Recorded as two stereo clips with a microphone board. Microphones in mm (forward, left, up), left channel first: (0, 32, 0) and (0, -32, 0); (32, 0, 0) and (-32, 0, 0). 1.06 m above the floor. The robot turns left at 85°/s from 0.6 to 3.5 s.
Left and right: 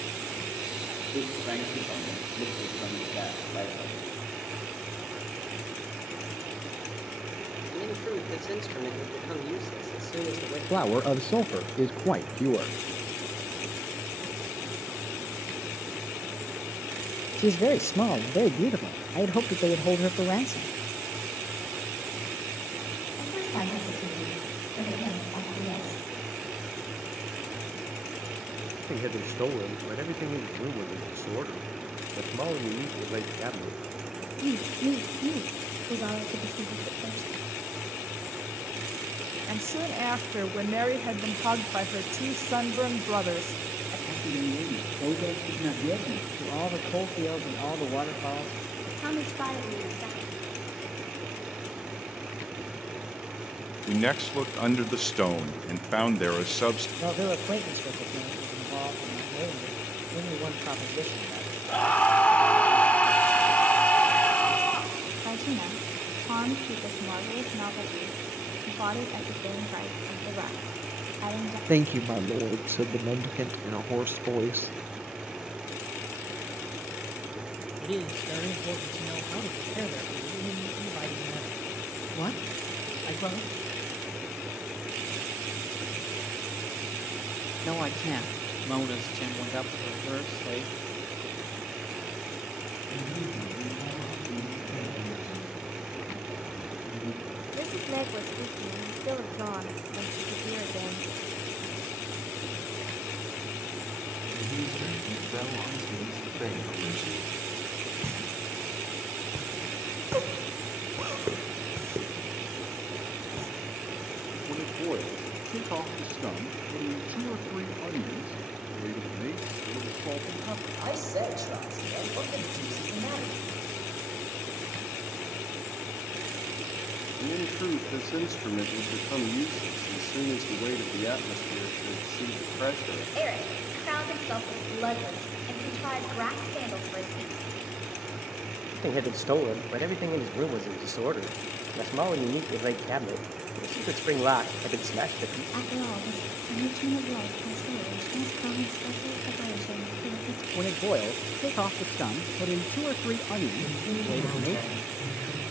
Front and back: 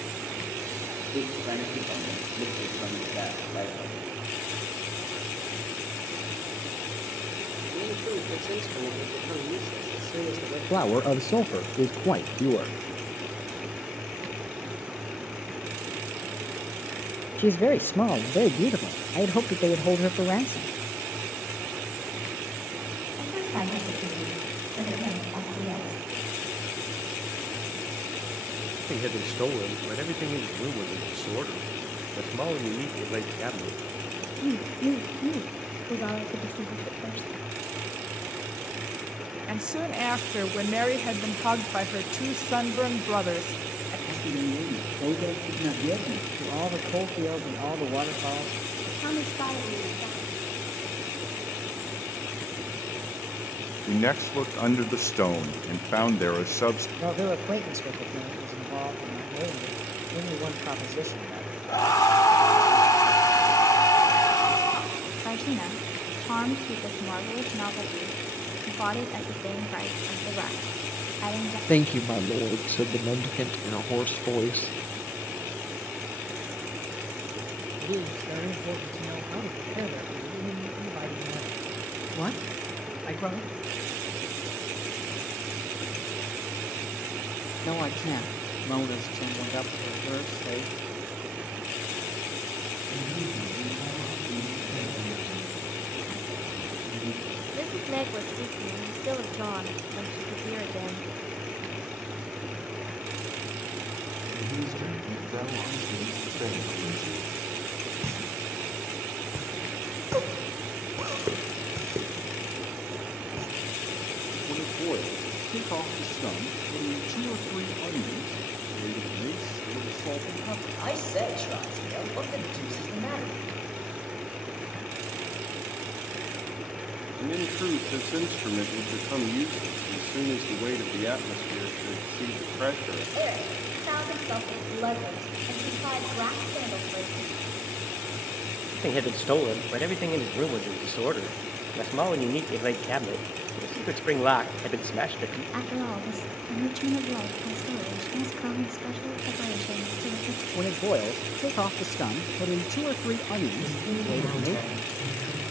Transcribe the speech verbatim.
It's twenty pounds lifted from the cab by Patrick. Flour of sulfur is quite pure. She's very small and very beautiful. I had hoped that they would hold her for ransom. Everything had been stolen, but everything in his room was in disorder. The small and unique lace cabinet. You, you, you, was all I could distinguish at first. And soon after, when Mary had been hugged by her two sunburned brothers, go back to Navieti, to all the coal fields and all the waterfalls. Tell me quietly about it. We next looked under the stone and found there a substance. No, their acquaintance with the man was involved in not knowing it. Only one proposition about it. Regina, armed with this marvelous novelty, bought it at the same price as the rest. Thank you, my lord, said the mendicant in a hoarse voice. It is very important to know how to prepare their food in an inviting manner. What? I wrote. No, I can't. Mona then went up to her third place. Missus Meg was speaking and still had gone when she could hear again. When it boils, take off the scum, put in two or three onions, grate of mace, a little salt and pepper. I said, Shropshire, what the deuce is the matter? And in truth, this instrument would become useless as soon as the weight of the atmosphere should exceed the pressure. Eric found himself with bloodless, and he tied brass sandals for his feet. Everything had been stolen, but everything in his room was in disorder. A small and unique inlaid cabinet, with a secret spring lock, had been smashed to pieces. After all, the enrichment of life by storage can't promise special separations to the kitchen. When it boils, take off the scum, put in two or three onions, grate of mace.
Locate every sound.
1.1 s a man speaking: 125° right, 3.5 m; by 4.0 s 30° left, 3.5 m
7.7 s a man speaking: straight behind, 3 m
10.7 s a man speaking: 20° left, 0.5 m
17.4 s a man speaking: 55° left, 0.7 m
23.2 s a woman speaking: 110° left, 8.5 m
28.8 s a man speaking: 100° right, 0.9 m
34.4 s a woman speaking: 55° right, 1.8 m
39.5 s a woman speaking: 110° right, 0.9 m
44.1 s a man speaking: 150° right, 2 m
46.4 s a man speaking: 150° left, 1.0 m
49.0 s a woman speaking: 5° right, 3.5 m
53.9 s a man speaking: 5° left, 0.6 m
57.0 s a man speaking: 140° right, 1.5 m
61.7 s a scream: 20° left, 4 m
65.2 s a woman speaking: 75° right, 1.5 m
71.7 s a woman speaking: 55° right, 0.6 m
77.8 s a man speaking: straight behind, 1.2 m
82.1 s a man speaking: 75° left, 1.8 m
87.6 s a man speaking: straight ahead, 1.5 m
92.9 s a man speaking: 50° left, 10 m
97.5 s a woman speaking: 120° right, 1.0 m
104.3 s a man speaking: 170° right, 4 m
108.0 s a pop: 135° right, 2.5 m
114.5 s a man speaking: 25° right, 1.5 m
120.8 s a man speaking: 75° right, 5.5 m
127.2 s a man speaking: 115° left, 1.5 m
133.2 s a woman speaking: 175° left, 4.5 m
138.8 s a man speaking: 70° right, 1.2 m
145.5 s a woman speaking: 95° left, 2.5 m
150.6 s a man speaking: 30° left, 0.5 m
153.6 s a woman speaking: 40° left, 5 m